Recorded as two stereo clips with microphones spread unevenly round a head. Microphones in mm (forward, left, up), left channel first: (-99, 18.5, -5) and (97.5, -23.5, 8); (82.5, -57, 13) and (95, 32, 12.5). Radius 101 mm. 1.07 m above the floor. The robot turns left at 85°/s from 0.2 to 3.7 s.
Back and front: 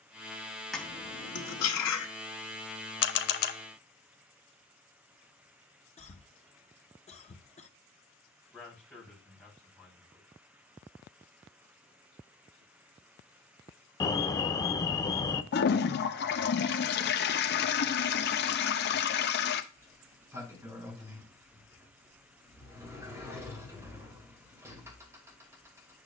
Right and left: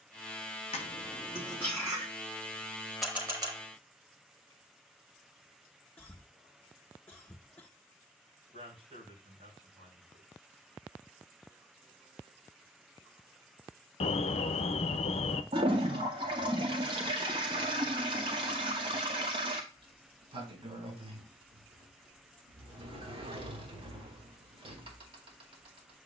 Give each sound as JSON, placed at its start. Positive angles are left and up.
{"t": 0.7, "sound": "cutlery clinking", "azimuth_deg": -100, "distance_m": 1.0}
{"t": 3.0, "sound": "a camera shutter", "azimuth_deg": 175, "distance_m": 0.7}
{"t": 6.0, "sound": "a cough", "azimuth_deg": -165, "distance_m": 0.7}
{"t": 8.5, "sound": "a man speaking", "azimuth_deg": 85, "distance_m": 4.5}
{"t": 14.0, "sound": "an alarm", "azimuth_deg": -120, "distance_m": 0.5}
{"t": 15.5, "sound": "a toilet flushing", "azimuth_deg": 130, "distance_m": 0.8}
{"t": 19.7, "sound": "a sliding door", "azimuth_deg": 65, "distance_m": 2.5}